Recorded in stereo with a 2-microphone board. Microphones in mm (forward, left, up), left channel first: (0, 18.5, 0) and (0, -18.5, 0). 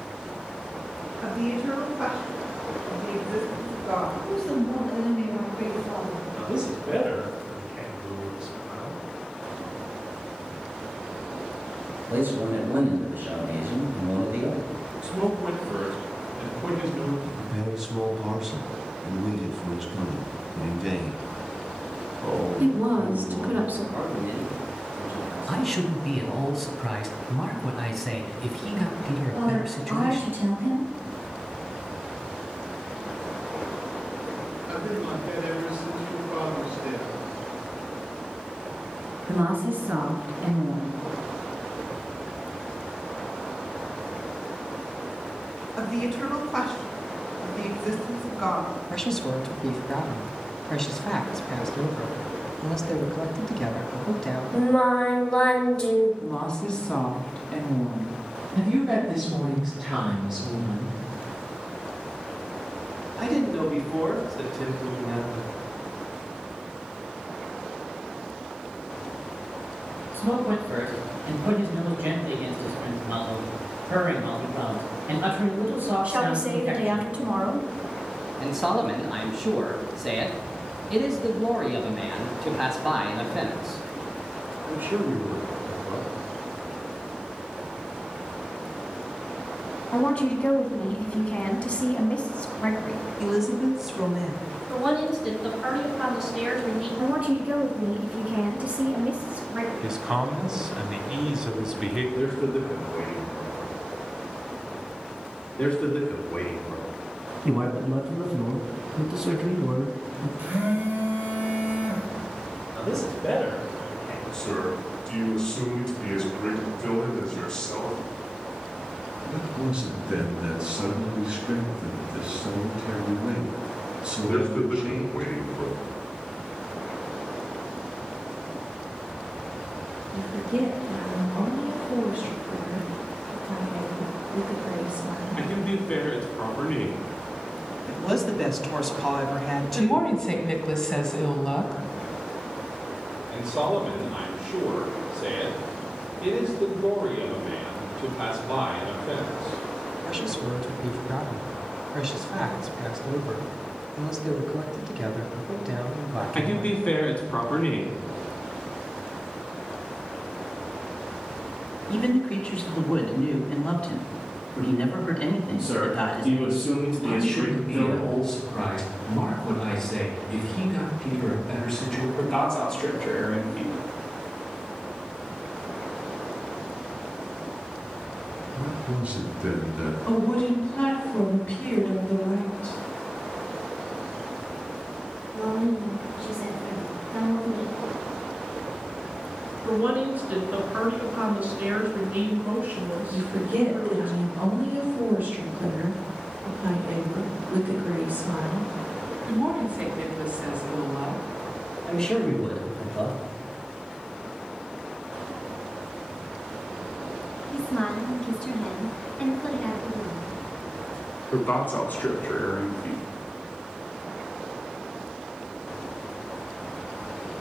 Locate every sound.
1.2 s a woman speaking: 35° right (ahead or behind), 3 m; by 4.1 s 40° right (ahead or behind), 5 m
4.2 s a woman speaking: 10° left (ahead or behind), 4 m
6.3 s a man speaking: 25° right (ahead or behind), 4 m
12.1 s a man speaking: 70° right (ahead or behind), 3 m
15.0 s a man speaking: 25° right (ahead or behind), 2.5 m
17.2 s a man speaking: 10° right (ahead or behind), 1.5 m
22.6 s a woman speaking: 55° right (ahead or behind), 1.7 m
23.9 s a man speaking: 65° right (ahead or behind), 2.5 m
25.5 s a man speaking: centre (ahead or behind), 1.2 m
29.3 s a woman speaking: 70° right (ahead or behind), 3.5 m
34.7 s a man speaking: 40° right (ahead or behind), 3 m
39.3 s a woman speaking: 60° right (ahead or behind), 2.5 m
45.8 s a woman speaking: centre (ahead or behind), 2 m
48.9 s a man speaking: 15° left (ahead or behind), 1.0 m
54.5 s singing: 20° left (ahead or behind), 1.6 m
56.2 s a woman speaking: 25° left (ahead or behind), 1.8 m
58.5 s a woman speaking: 20° right (ahead or behind), 2.5 m
63.2 s a man speaking: 5° right (ahead or behind), 1.8 m
70.1 s a man speaking: 75° right (ahead or behind), 3 m
76.0 s a woman speaking: 35° right (ahead or behind), 1.3 m
78.4 s a man speaking: 10° right (ahead or behind), 1.0 m
84.7 s a man speaking: 55° right (ahead or behind), 1.7 m
89.9 s a woman speaking: 35° left (ahead or behind), 1.3 m
93.2 s a woman speaking: 10° right (ahead or behind), 1.3 m
94.7 s a woman speaking: 15° right (ahead or behind), 2.5 m
97.0 s a woman speaking: 45° right (ahead or behind), 2 m
99.8 s a man speaking: 20° right (ahead or behind), 1.0 m
102.2 s a man speaking: 10° left (ahead or behind), 3 m
105.6 s a man speaking: 35° left (ahead or behind), 1.9 m
107.5 s a man speaking: 15° right (ahead or behind), 1.5 m
110.4 s a phone buzzing: 70° right (ahead or behind), 3 m
112.7 s a man speaking: centre (ahead or behind), 3 m
114.3 s a man speaking: 20° left (ahead or behind), 4 m
119.2 s a man speaking: 30° right (ahead or behind), 2.5 m
124.3 s a man speaking: 40° left (ahead or behind), 2 m
130.1 s a woman speaking: 40° right (ahead or behind), 3.5 m
135.4 s a man speaking: 35° left (ahead or behind), 1.9 m
137.9 s a man speaking: centre (ahead or behind), 1.2 m
139.8 s a woman speaking: 20° left (ahead or behind), 1.3 m
143.3 s a man speaking: 25° right (ahead or behind), 4 m
150.1 s a man speaking: 15° right (ahead or behind), 1.0 m
156.3 s a man speaking: 35° left (ahead or behind), 1.7 m
161.9 s a man speaking: 30° left (ahead or behind), 1.9 m
165.6 s a man speaking: 25° right (ahead or behind), 2.5 m
167.0 s a man speaking: 10° left (ahead or behind), 3.5 m
172.2 s a man speaking: 15° left (ahead or behind), 3.5 m
178.6 s a man speaking: 40° right (ahead or behind), 1.9 m
180.1 s a woman speaking: 35° left (ahead or behind), 2 m
185.3 s a woman speaking: 35° right (ahead or behind), 3.5 m
189.7 s a woman speaking: 55° right (ahead or behind), 2 m
193.1 s a woman speaking: 60° right (ahead or behind), 2.5 m
199.2 s a woman speaking: 40° right (ahead or behind), 1.8 m
201.9 s a man speaking: 15° left (ahead or behind), 4 m
207.5 s a woman speaking: 20° left (ahead or behind), 2.5 m
211.3 s a man speaking: 55° left (ahead or behind), 1.6 m